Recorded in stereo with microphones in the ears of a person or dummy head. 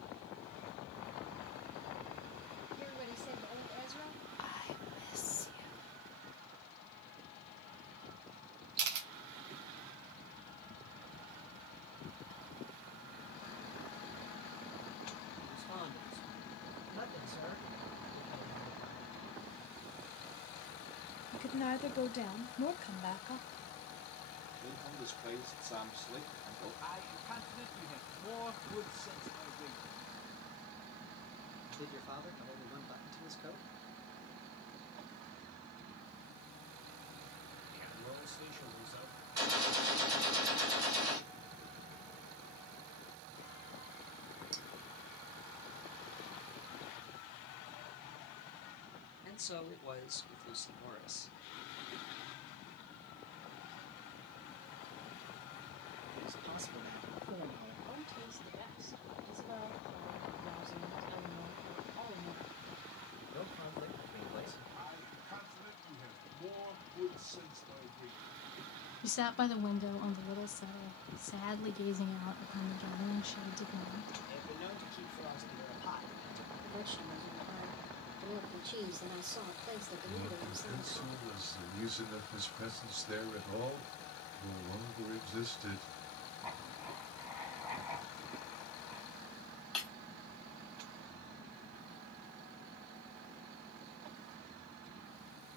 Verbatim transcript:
Everybody say the old Ezra. I miss you. Respondents. Nothing, sir. I could neither go down nor come back up. We'll hold his place at Sam's Sleep and go. I am confident you have more good sense than I agree. Did your father have only one button to his coat? Can't roll station rules up. And so it was with Lucy Morris. It's possible now. Cornhole. One tastes the best. Isabel, Rousing, Eleanor, all of them. No conflict between places. I'm confident you have more good sense than I agree. He sat by the window on the little settle, sadly gazing out upon the gathering shades of night. They've been known to keep frogs under a pot. Vegetables in the fire. Milk and cheese, and I saw it placed at the window inside. So was the reason of his presence there at all no longer existed.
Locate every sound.
2.8 s a woman speaking: 5° right (ahead or behind), 1.9 m
4.4 s whispering: 20° left (ahead or behind), 0.7 m
8.8 s a camera shutter: 55° right (ahead or behind), 0.7 m
15.4 s a man speaking: 35° left (ahead or behind), 1.0 m
16.9 s a man speaking: 75° right (ahead or behind), 2 m
21.3 s a woman speaking: 35° left (ahead or behind), 0.6 m
24.6 s a man speaking: 5° right (ahead or behind), 1.5 m
26.8 s a man speaking: centre (ahead or behind), 0.6 m
31.7 s a man speaking: 15° right (ahead or behind), 0.7 m
37.7 s a man speaking: 70° right (ahead or behind), 2.0 m
39.4 s a gunshot: 15° right (ahead or behind), 2 m
44.5 s a clink: 65° right (ahead or behind), 0.6 m
49.2 s a man speaking: 55° left (ahead or behind), 1.2 m
56.1 s a man speaking: 40° right (ahead or behind), 0.6 m
57.9 s a woman speaking: 20° right (ahead or behind), 1.0 m
63.3 s a man speaking: 60° left (ahead or behind), 1.4 m
64.8 s a man speaking: 15° right (ahead or behind), 2 m
69.0 s a woman speaking: 65° left (ahead or behind), 0.8 m
74.3 s a man speaking: 50° left (ahead or behind), 1.4 m
76.6 s a woman speaking: 20° right (ahead or behind), 2 m
80.0 s a man speaking: 65° right (ahead or behind), 2.0 m
86.4 s writing: 10° right (ahead or behind), 2 m
89.7 s breaking glass: centre (ahead or behind), 1.8 m